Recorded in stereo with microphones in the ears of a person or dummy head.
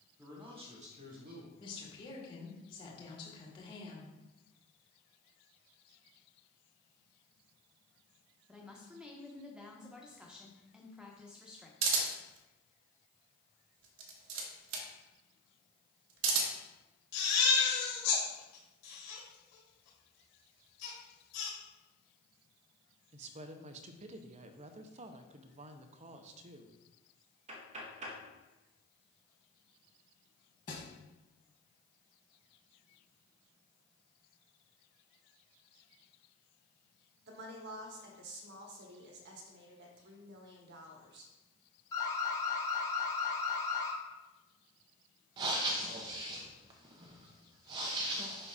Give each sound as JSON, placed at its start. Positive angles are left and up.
{"t": 0.2, "sound": "a man speaking", "side_deg": -20, "distance_m": 1.2}
{"t": 1.6, "sound": "a woman speaking", "side_deg": 30, "distance_m": 2.0}
{"t": 8.5, "sound": "a woman speaking", "side_deg": -5, "distance_m": 0.9}
{"t": 11.8, "sound": "a camera shutter", "side_deg": -80, "distance_m": 1.1}
{"t": 17.1, "sound": "a baby crying", "side_deg": 65, "distance_m": 2.5}
{"t": 23.1, "sound": "a woman speaking", "side_deg": -35, "distance_m": 0.6}
{"t": 27.5, "sound": "knocking", "side_deg": -40, "distance_m": 1.0}
{"t": 30.7, "sound": "a thud", "side_deg": 20, "distance_m": 1.3}
{"t": 37.3, "sound": "a woman speaking", "side_deg": -55, "distance_m": 1.1}
{"t": 41.9, "sound": "an alarm", "side_deg": 20, "distance_m": 2.5}
{"t": 45.4, "sound": "breathing", "side_deg": -20, "distance_m": 0.6}